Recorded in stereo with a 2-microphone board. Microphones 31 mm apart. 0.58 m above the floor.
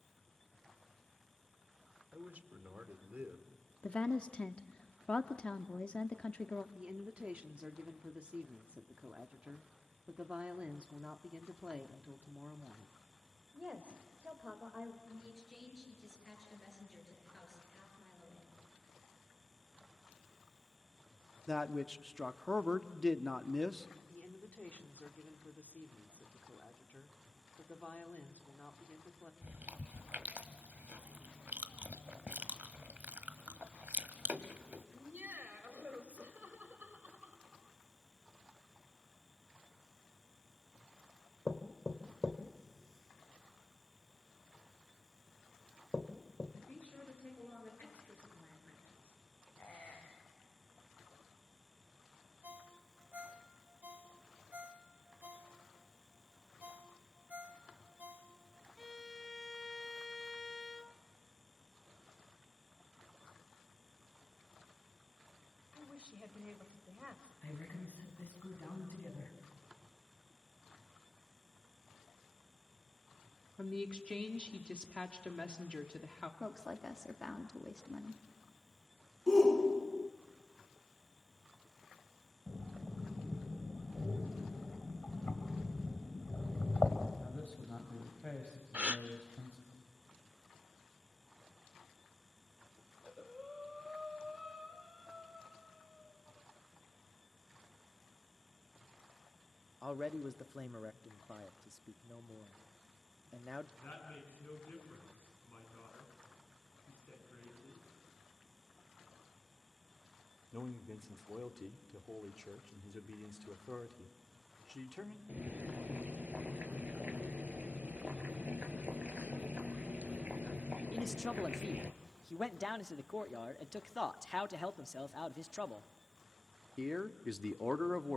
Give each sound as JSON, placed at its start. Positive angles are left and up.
{"t": 2.1, "sound": "a man speaking", "side_deg": -50, "distance_m": 2.0}
{"t": 3.8, "sound": "a woman speaking", "side_deg": 35, "distance_m": 0.8}
{"t": 6.8, "sound": "a woman speaking", "side_deg": -35, "distance_m": 1.0}
{"t": 13.5, "sound": "a woman speaking", "side_deg": -45, "distance_m": 2.0}
{"t": 15.1, "sound": "a woman speaking", "side_deg": 10, "distance_m": 9.5}
{"t": 21.5, "sound": "a man speaking", "side_deg": 0, "distance_m": 0.8}
{"t": 24.1, "sound": "a woman speaking", "side_deg": 50, "distance_m": 1.7}
{"t": 29.4, "sound": "chewing", "side_deg": -60, "distance_m": 1.2}
{"t": 34.9, "sound": "laughter", "side_deg": -60, "distance_m": 3.0}
{"t": 41.5, "sound": "knocking", "side_deg": 25, "distance_m": 1.4}
{"t": 46.7, "sound": "a woman speaking", "side_deg": 50, "distance_m": 7.5}
{"t": 49.6, "sound": "a squeak", "side_deg": 70, "distance_m": 7.0}
{"t": 52.4, "sound": "a ringtone", "side_deg": -65, "distance_m": 2.0}
{"t": 58.8, "sound": "a violin", "side_deg": 15, "distance_m": 1.0}
{"t": 65.7, "sound": "a woman speaking", "side_deg": -35, "distance_m": 2.5}
{"t": 67.4, "sound": "a woman speaking", "side_deg": 65, "distance_m": 5.0}
{"t": 73.6, "sound": "a woman speaking", "side_deg": 35, "distance_m": 1.4}
{"t": 76.4, "sound": "a woman speaking", "side_deg": 20, "distance_m": 1.2}
{"t": 79.3, "sound": "a shout", "side_deg": 25, "distance_m": 1.3}
{"t": 82.5, "sound": "breathing", "side_deg": 75, "distance_m": 2.5}
{"t": 87.2, "sound": "a man speaking", "side_deg": 45, "distance_m": 3.0}
{"t": 88.7, "sound": "a gasp", "side_deg": -50, "distance_m": 0.9}
{"t": 92.9, "sound": "breathing", "side_deg": -15, "distance_m": 3.5}
{"t": 99.8, "sound": "a man speaking", "side_deg": 0, "distance_m": 0.6}
{"t": 103.8, "sound": "a woman speaking", "side_deg": 60, "distance_m": 7.0}
{"t": 110.5, "sound": "a man speaking", "side_deg": 15, "distance_m": 1.3}
{"t": 115.3, "sound": "boiling", "side_deg": -55, "distance_m": 1.5}
{"t": 120.9, "sound": "a man speaking", "side_deg": 15, "distance_m": 0.6}
{"t": 126.8, "sound": "a man speaking", "side_deg": -10, "distance_m": 0.7}